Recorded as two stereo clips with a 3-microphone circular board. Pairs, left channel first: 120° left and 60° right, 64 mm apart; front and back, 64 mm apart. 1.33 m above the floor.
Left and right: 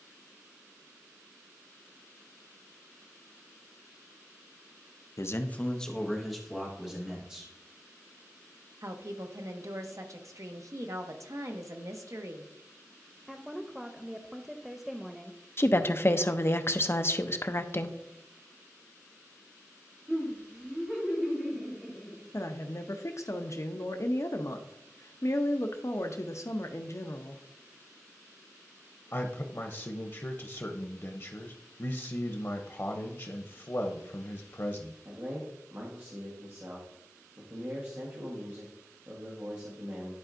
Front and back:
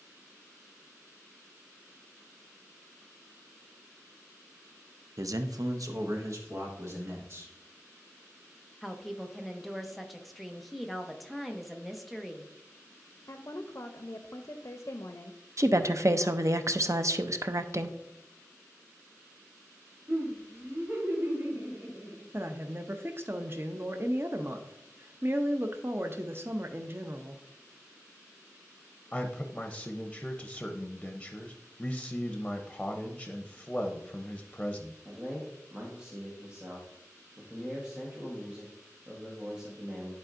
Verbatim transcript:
His influence over his flock was immense. How people can endure such extreme heat all the time is a mystery. At one o'clock on the appointed Thursday morning, she bent her face over the exercise she was correcting. But I have never fixed on June or any other month. Merely look forward to the summer in general. I put my signature to certain indentures, received my pottage, and fled from his presence. At length Michael seated himself, with the mere sensual music of the voice of the man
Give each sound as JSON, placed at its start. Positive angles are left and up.
{"t": 5.2, "sound": "a man speaking", "azimuth_deg": 150, "distance_m": 0.5}
{"t": 8.8, "sound": "a woman speaking", "azimuth_deg": -90, "distance_m": 0.8}
{"t": 13.3, "sound": "a woman speaking", "azimuth_deg": 20, "distance_m": 0.5}
{"t": 15.6, "sound": "a woman speaking", "azimuth_deg": 160, "distance_m": 0.5}
{"t": 20.1, "sound": "laughter", "azimuth_deg": -135, "distance_m": 2.5}
{"t": 22.3, "sound": "a woman speaking", "azimuth_deg": 140, "distance_m": 0.5}
{"t": 29.1, "sound": "a man speaking", "azimuth_deg": 75, "distance_m": 0.6}
{"t": 35.0, "sound": "a man speaking", "azimuth_deg": -105, "distance_m": 1.2}